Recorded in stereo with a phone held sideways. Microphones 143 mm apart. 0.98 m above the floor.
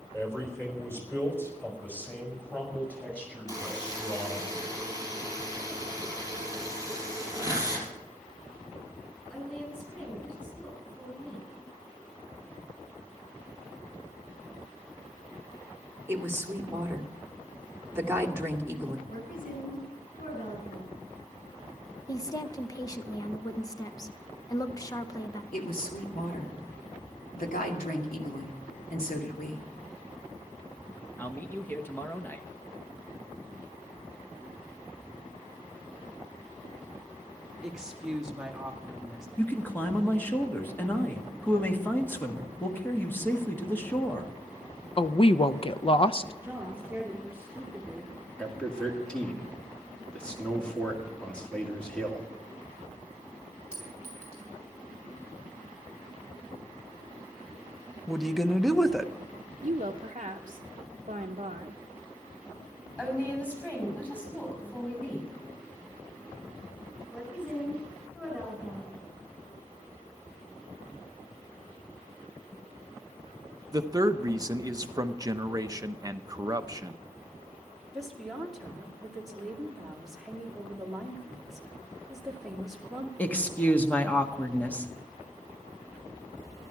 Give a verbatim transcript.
Everything was built of the same crumble textured rock. And they explained that it's not for me. It was sweet water. The guide drank eagerly. He stamped impatiently on the wooden steps and looked sharply about. It was sweet water. The guide drank eagerly, and so did we. I'll meet you here tomorrow night. Excuse my awkwardness. You can climb on my shoulders, and I, who am a fine swimmer, will carry you safely to the shore. Oh, we won't get lost. John stared at you stupidly. Chapter thirteen. The Snow Fort on Slater's Hill. What are you going to do with it? You will, perhaps, by and by. Only in the spring, let us walk before we leave. What is in Philadelphia? The third reason is from generation and corruption. Just beyond her, with its laden boughs hanging over the lime trees, is the famous plum. Excuse my awkwardness.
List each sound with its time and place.
0.1 s a man speaking: 20° left (ahead or behind), 3.5 m; by 4.5 s 10° left (ahead or behind), 6 m
3.5 s a buzzer: 25° left (ahead or behind), 4.5 m
9.3 s a woman speaking: 10° left (ahead or behind), 9 m
16.1 s a woman speaking: 20° right (ahead or behind), 1.9 m
19.1 s a woman speaking: 85° left, 9 m
22.1 s a woman speaking: 25° left (ahead or behind), 0.9 m
25.5 s a woman speaking: 80° left, 2.5 m
31.2 s a man speaking: 15° left (ahead or behind), 1.2 m
37.6 s a woman speaking: 5° right (ahead or behind), 1.8 m
39.4 s a man speaking: 15° left (ahead or behind), 1.7 m
45.0 s a woman speaking: 40° left (ahead or behind), 0.6 m
46.4 s a woman speaking: 10° right (ahead or behind), 2.5 m
48.4 s a man speaking: 5° left (ahead or behind), 2.5 m
53.7 s a clink: 60° left (ahead or behind), 4.5 m
58.1 s a woman speaking: centre (ahead or behind), 0.7 m
59.6 s a woman speaking: 50° right (ahead or behind), 0.7 m
63.0 s a woman speaking: 15° left (ahead or behind), 6 m
67.1 s a woman speaking: 5° left (ahead or behind), 3.5 m
73.7 s a man speaking: 25° right (ahead or behind), 0.8 m
77.9 s a woman speaking: centre (ahead or behind), 2.5 m
83.2 s a woman speaking: 10° left (ahead or behind), 1.3 m